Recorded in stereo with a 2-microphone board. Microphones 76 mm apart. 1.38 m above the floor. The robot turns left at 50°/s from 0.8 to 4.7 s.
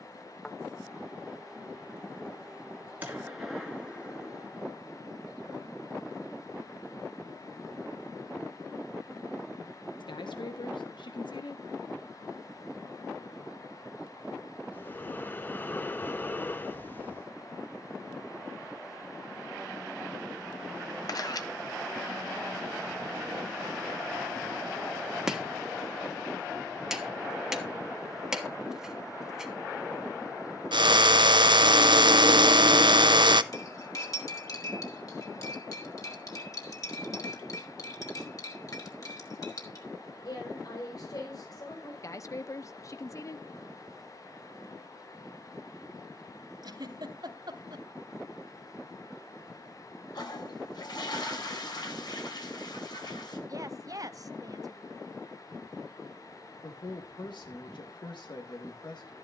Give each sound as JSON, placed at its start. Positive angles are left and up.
{"t": 0.4, "sound": "a thud", "side_deg": 5, "distance_m": 1.4}
{"t": 3.0, "sound": "a gunshot", "azimuth_deg": -155, "distance_m": 4.0}
{"t": 10.0, "sound": "a man speaking", "side_deg": 85, "distance_m": 1.2}
{"t": 14.7, "sound": "breathing", "side_deg": 25, "distance_m": 0.6}
{"t": 21.1, "sound": "a camera shutter", "side_deg": 55, "distance_m": 1.1}
{"t": 25.3, "sound": "chopping", "side_deg": -5, "distance_m": 1.6}
{"t": 30.7, "sound": "a drill", "side_deg": -85, "distance_m": 0.6}
{"t": 33.5, "sound": "cutlery clinking", "side_deg": 50, "distance_m": 3.0}
{"t": 40.2, "sound": "a woman speaking", "side_deg": 55, "distance_m": 5.0}
{"t": 42.0, "sound": "a man speaking", "side_deg": 45, "distance_m": 0.7}
{"t": 46.6, "sound": "a giggle", "side_deg": -65, "distance_m": 2.5}
{"t": 50.1, "sound": "a toilet flushing", "side_deg": 70, "distance_m": 3.0}
{"t": 53.5, "sound": "a woman speaking", "side_deg": -50, "distance_m": 0.6}
{"t": 56.6, "sound": "a man speaking", "side_deg": 80, "distance_m": 1.7}